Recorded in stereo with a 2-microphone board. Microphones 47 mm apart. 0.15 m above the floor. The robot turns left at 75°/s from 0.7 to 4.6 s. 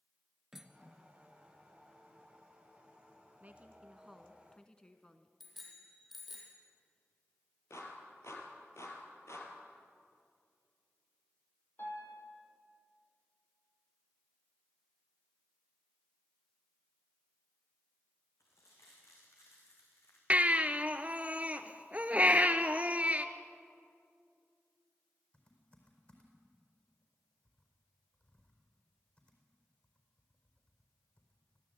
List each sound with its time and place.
0.5 s cutlery clinking: 10° right (ahead or behind), 1.2 m; by 1.1 s 35° right (ahead or behind), 1.2 m
3.4 s a woman speaking: 120° right, 1.5 m; by 5.3 s 150° left, 1.5 m
5.4 s a bicycle bell: centre (ahead or behind), 4 m
7.7 s a clap: 70° left (ahead or behind), 3.5 m
11.8 s a piano: 50° left (ahead or behind), 6 m
18.4 s crumpling: 85° left, 6 m
20.3 s a baby crying: 30° right (ahead or behind), 0.9 m
25.3 s typing on a keyboard: 25° left (ahead or behind), 4.5 m